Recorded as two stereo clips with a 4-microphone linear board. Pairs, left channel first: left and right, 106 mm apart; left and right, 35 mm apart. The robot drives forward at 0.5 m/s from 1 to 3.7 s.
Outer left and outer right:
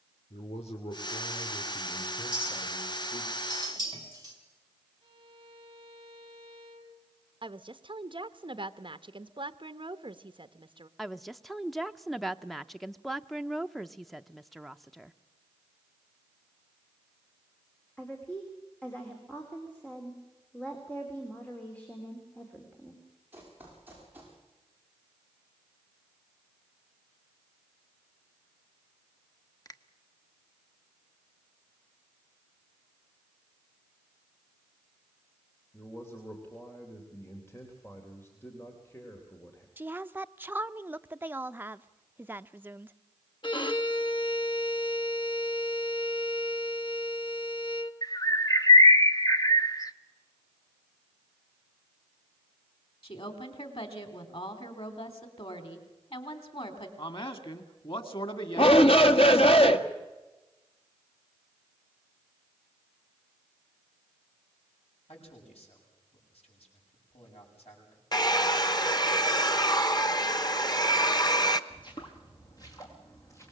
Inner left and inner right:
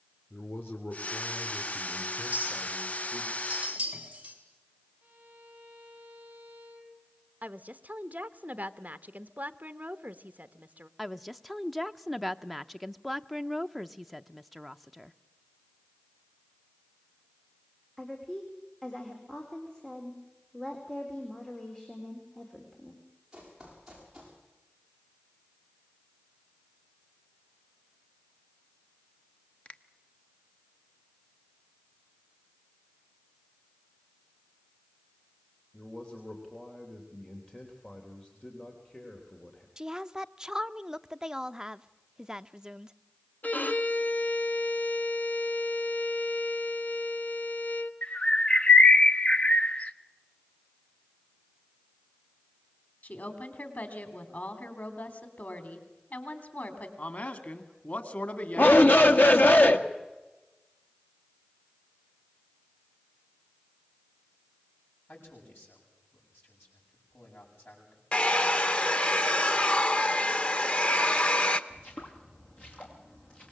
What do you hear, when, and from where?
0.3 s a man speaking: 85° left, 2.5 m; by 3.3 s 65° left (ahead or behind), 2.5 m
2.3 s a clink: 45° right (ahead or behind), 4 m; by 4.4 s 40° right (ahead or behind), 4.5 m
5.0 s a violin: 50° right (ahead or behind), 3.5 m
7.4 s a woman speaking: 50° right (ahead or behind), 0.9 m
11.0 s a woman speaking: centre (ahead or behind), 0.6 m
18.0 s a woman speaking: 15° left (ahead or behind), 3 m
23.3 s running footsteps: 20° right (ahead or behind), 8.5 m; by 24.4 s 15° right (ahead or behind), 9 m
29.6 s a finger snap: 35° left (ahead or behind), 1.0 m
35.7 s a man speaking: 20° left (ahead or behind), 3 m
39.8 s a woman speaking: 20° right (ahead or behind), 0.5 m
43.4 s a violin: 50° left (ahead or behind), 1.0 m
48.0 s a bird: 35° left (ahead or behind), 0.8 m
53.0 s a woman speaking: 60° left (ahead or behind), 3.5 m
57.0 s a man speaking: 55° left (ahead or behind), 2 m
58.6 s a shout: 60° left (ahead or behind), 1.6 m
65.1 s a man speaking: 70° left (ahead or behind), 8 m
68.1 s a hair dryer: 40° left (ahead or behind), 0.9 m
71.7 s footsteps: 45° left (ahead or behind), 4 m; by 73.5 s 25° left (ahead or behind), 5 m